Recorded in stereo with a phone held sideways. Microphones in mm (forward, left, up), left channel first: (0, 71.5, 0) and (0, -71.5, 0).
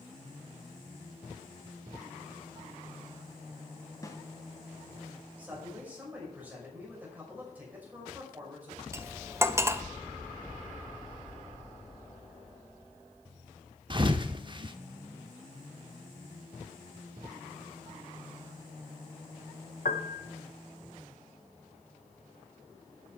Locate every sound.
4.0 s a snare drum: 25° left (ahead or behind), 1.5 m
5.4 s a man speaking: 10° right (ahead or behind), 5.5 m
8.9 s cutlery clinking: 20° right (ahead or behind), 0.6 m
13.9 s a thud: 35° right (ahead or behind), 0.9 m
19.9 s a piano: 70° left (ahead or behind), 0.8 m